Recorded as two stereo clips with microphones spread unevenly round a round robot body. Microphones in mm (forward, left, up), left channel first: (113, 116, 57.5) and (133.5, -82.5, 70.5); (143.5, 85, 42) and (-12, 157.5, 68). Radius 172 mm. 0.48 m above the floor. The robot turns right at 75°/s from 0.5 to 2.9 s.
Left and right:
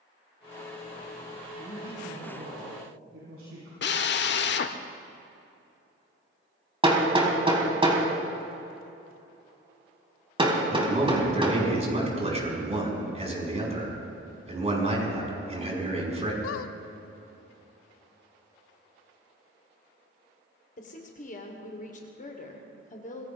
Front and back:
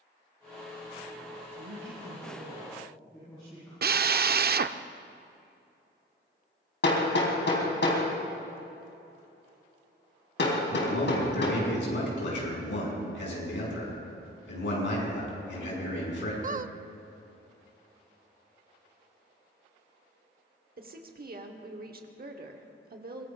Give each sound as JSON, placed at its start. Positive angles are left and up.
{"t": 1.6, "sound": "a man speaking", "azimuth_deg": 155, "distance_m": 5.5}
{"t": 3.8, "sound": "a drill", "azimuth_deg": 120, "distance_m": 0.7}
{"t": 6.8, "sound": "hammering", "azimuth_deg": -20, "distance_m": 3.5}
{"t": 10.7, "sound": "a man speaking", "azimuth_deg": -25, "distance_m": 6.0}
{"t": 16.4, "sound": "a squeak", "azimuth_deg": 105, "distance_m": 0.6}
{"t": 20.8, "sound": "a woman speaking", "azimuth_deg": 135, "distance_m": 2.0}